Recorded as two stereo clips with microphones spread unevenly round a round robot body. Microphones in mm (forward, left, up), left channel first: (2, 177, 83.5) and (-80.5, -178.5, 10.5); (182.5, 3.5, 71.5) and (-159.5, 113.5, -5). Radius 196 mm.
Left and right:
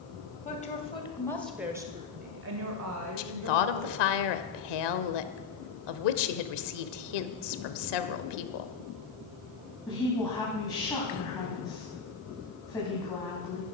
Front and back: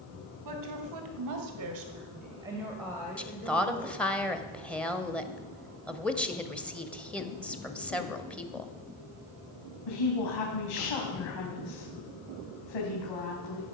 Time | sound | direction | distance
0.5 | a woman speaking | 150° left | 3 m
3.2 | a woman speaking | 75° left | 1.5 m
9.9 | a woman speaking | 10° right | 3.5 m